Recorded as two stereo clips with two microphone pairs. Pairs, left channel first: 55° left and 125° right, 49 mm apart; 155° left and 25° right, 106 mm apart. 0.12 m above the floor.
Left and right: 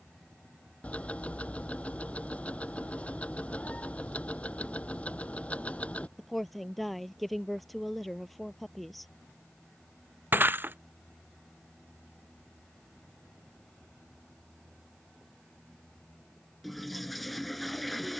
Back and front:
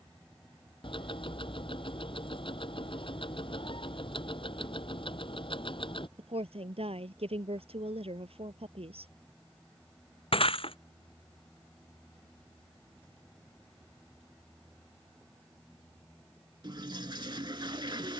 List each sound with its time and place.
0.8 s ticking: 120° left
6.2 s a woman speaking: 30° right
10.3 s breaking glass: 170° right
16.6 s a toilet flushing: 25° right